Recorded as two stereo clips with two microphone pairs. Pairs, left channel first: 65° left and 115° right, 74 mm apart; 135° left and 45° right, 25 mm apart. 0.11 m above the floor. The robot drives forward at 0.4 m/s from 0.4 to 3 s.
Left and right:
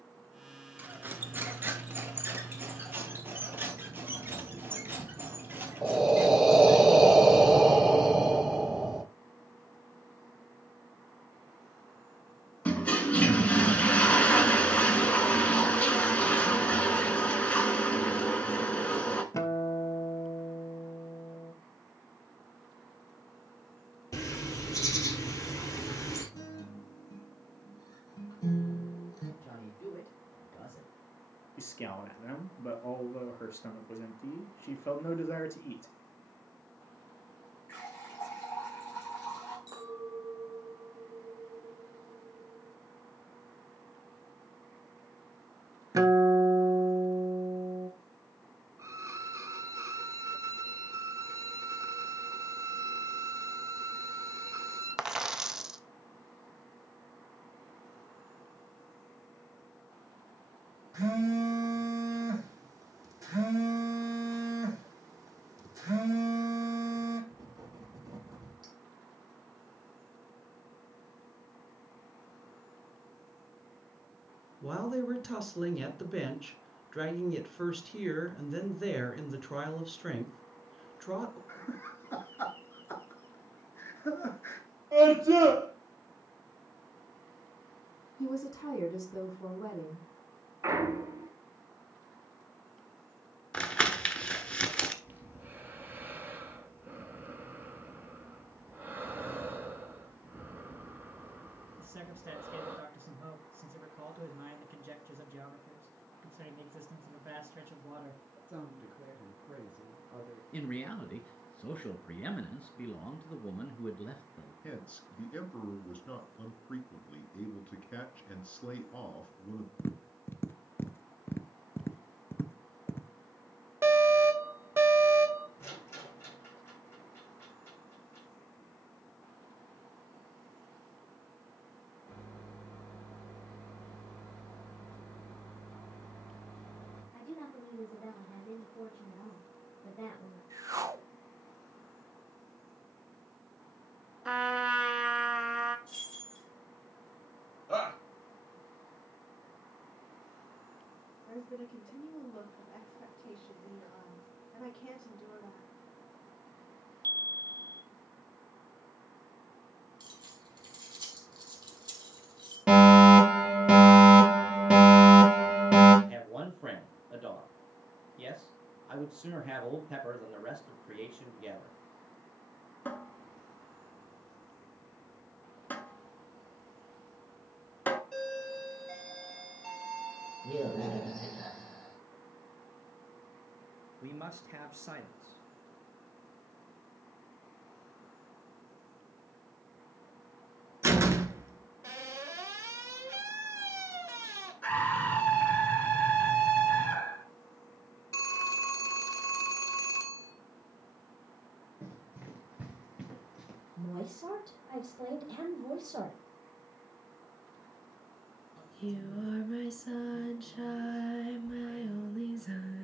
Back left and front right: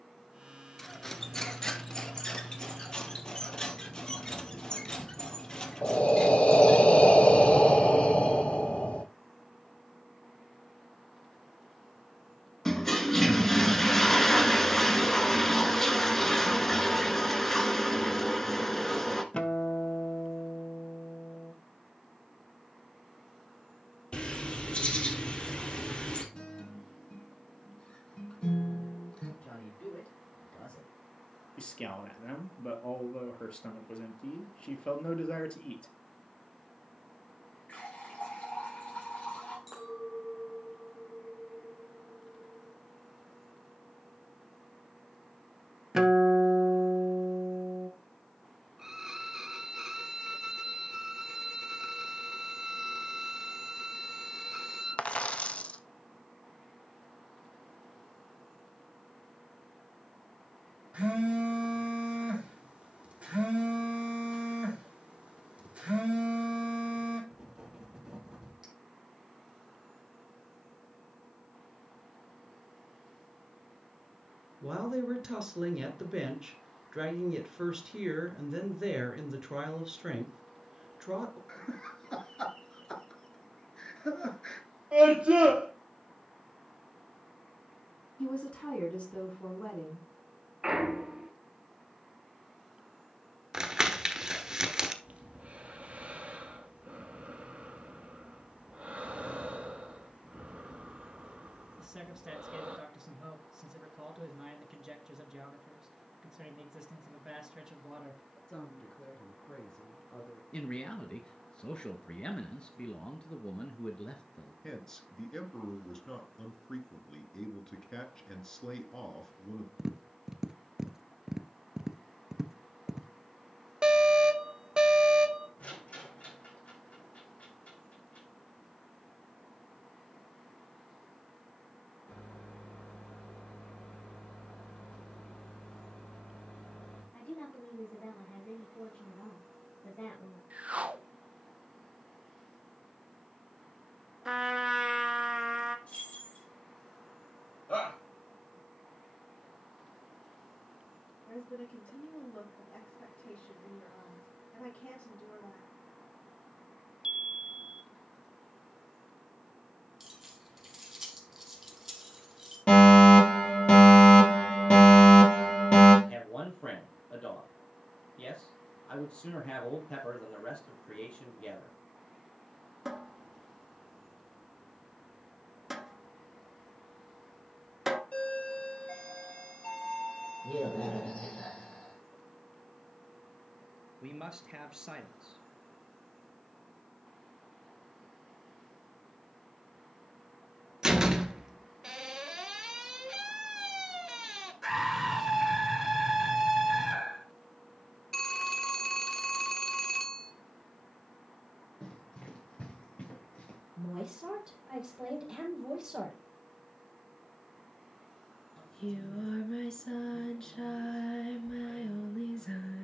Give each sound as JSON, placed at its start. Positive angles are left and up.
{"t": 0.8, "sound": "cutlery clinking", "azimuth_deg": -155, "distance_m": 0.8}
{"t": 5.8, "sound": "breathing", "azimuth_deg": 165, "distance_m": 1.1}
{"t": 12.7, "sound": "a toilet flushing", "azimuth_deg": 90, "distance_m": 1.2}
{"t": 19.3, "sound": "a guitar", "azimuth_deg": 105, "distance_m": 0.8}
{"t": 24.1, "sound": "a bird", "azimuth_deg": 105, "distance_m": 2.5}
{"t": 26.3, "sound": "a guitar", "azimuth_deg": 90, "distance_m": 3.0}
{"t": 29.4, "sound": "a man speaking", "azimuth_deg": 120, "distance_m": 5.0}
{"t": 31.6, "sound": "a man speaking", "azimuth_deg": 110, "distance_m": 1.8}
{"t": 37.7, "sound": "a running tap", "azimuth_deg": 125, "distance_m": 6.5}
{"t": 39.7, "sound": "a clink", "azimuth_deg": -135, "distance_m": 3.0}
{"t": 45.9, "sound": "a guitar", "azimuth_deg": -110, "distance_m": 1.1}
{"t": 48.8, "sound": "a violin", "azimuth_deg": -105, "distance_m": 0.5}
{"t": 55.0, "sound": "a dropped coin", "azimuth_deg": 165, "distance_m": 0.6}
{"t": 60.9, "sound": "a phone buzzing", "azimuth_deg": -75, "distance_m": 3.5}
{"t": 67.3, "sound": "writing", "azimuth_deg": -100, "distance_m": 3.5}
{"t": 68.6, "sound": "a clink", "azimuth_deg": -110, "distance_m": 3.0}
{"t": 74.6, "sound": "a woman speaking", "azimuth_deg": -20, "distance_m": 1.7}
{"t": 81.5, "sound": "laughter", "azimuth_deg": 95, "distance_m": 1.9}
{"t": 84.9, "sound": "a scream", "azimuth_deg": -80, "distance_m": 3.5}
{"t": 88.2, "sound": "a woman speaking", "azimuth_deg": 105, "distance_m": 6.5}
{"t": 90.6, "sound": "a clunk", "azimuth_deg": -100, "distance_m": 1.1}
{"t": 93.5, "sound": "crumpling", "azimuth_deg": -5, "distance_m": 1.2}
{"t": 95.0, "sound": "breathing", "azimuth_deg": -55, "distance_m": 1.2}
{"t": 101.8, "sound": "a man speaking", "azimuth_deg": -95, "distance_m": 1.7}
{"t": 108.5, "sound": "a woman speaking", "azimuth_deg": 180, "distance_m": 3.5}
{"t": 110.5, "sound": "a man speaking", "azimuth_deg": 125, "distance_m": 1.4}
{"t": 114.6, "sound": "a man speaking", "azimuth_deg": 110, "distance_m": 1.6}
{"t": 119.8, "sound": "tapping", "azimuth_deg": 20, "distance_m": 0.6}
{"t": 123.8, "sound": "an alarm", "azimuth_deg": -80, "distance_m": 1.0}
{"t": 125.6, "sound": "a rattle", "azimuth_deg": 120, "distance_m": 6.5}
{"t": 132.1, "sound": "a microwave", "azimuth_deg": 135, "distance_m": 7.0}
{"t": 137.1, "sound": "a woman speaking", "azimuth_deg": 135, "distance_m": 4.5}
{"t": 140.5, "sound": "a whoosh", "azimuth_deg": -75, "distance_m": 0.5}
{"t": 144.2, "sound": "a trumpet", "azimuth_deg": -50, "distance_m": 1.2}
{"t": 145.9, "sound": "keys jangling", "azimuth_deg": 140, "distance_m": 7.5}
{"t": 147.7, "sound": "a shout", "azimuth_deg": 145, "distance_m": 7.0}
{"t": 151.3, "sound": "a woman speaking", "azimuth_deg": 145, "distance_m": 5.5}
{"t": 157.0, "sound": "a chime", "azimuth_deg": 10, "distance_m": 0.7}
{"t": 160.0, "sound": "keys jangling", "azimuth_deg": -125, "distance_m": 2.5}
{"t": 162.7, "sound": "a fire alarm", "azimuth_deg": 170, "distance_m": 4.0}
{"t": 166.1, "sound": "a man speaking", "azimuth_deg": 170, "distance_m": 3.0}
{"t": 172.8, "sound": "a cupboard door", "azimuth_deg": 25, "distance_m": 0.8}
{"t": 178.1, "sound": "a doorbell", "azimuth_deg": 145, "distance_m": 3.0}
{"t": 184.0, "sound": "a man speaking", "azimuth_deg": -90, "distance_m": 1.4}
{"t": 190.8, "sound": "a door slam", "azimuth_deg": -95, "distance_m": 1.2}
{"t": 194.6, "sound": "a scream", "azimuth_deg": 30, "distance_m": 1.6}
{"t": 198.1, "sound": "a phone ringing", "azimuth_deg": 70, "distance_m": 1.4}
{"t": 201.8, "sound": "running footsteps", "azimuth_deg": -170, "distance_m": 3.5}
{"t": 203.8, "sound": "a woman speaking", "azimuth_deg": -110, "distance_m": 4.5}
{"t": 208.6, "sound": "singing", "azimuth_deg": 150, "distance_m": 1.5}